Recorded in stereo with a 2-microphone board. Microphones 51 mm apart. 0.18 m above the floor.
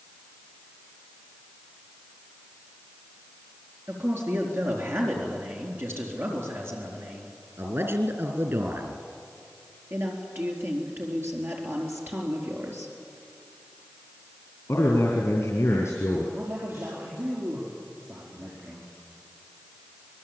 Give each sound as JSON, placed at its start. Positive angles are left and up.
{"t": 3.9, "sound": "a man speaking", "side_deg": -50, "distance_m": 4.0}
{"t": 7.6, "sound": "a man speaking", "side_deg": -55, "distance_m": 3.5}
{"t": 9.9, "sound": "a woman speaking", "side_deg": -55, "distance_m": 4.5}
{"t": 14.7, "sound": "a man speaking", "side_deg": 60, "distance_m": 3.5}
{"t": 16.4, "sound": "a man speaking", "side_deg": -65, "distance_m": 5.0}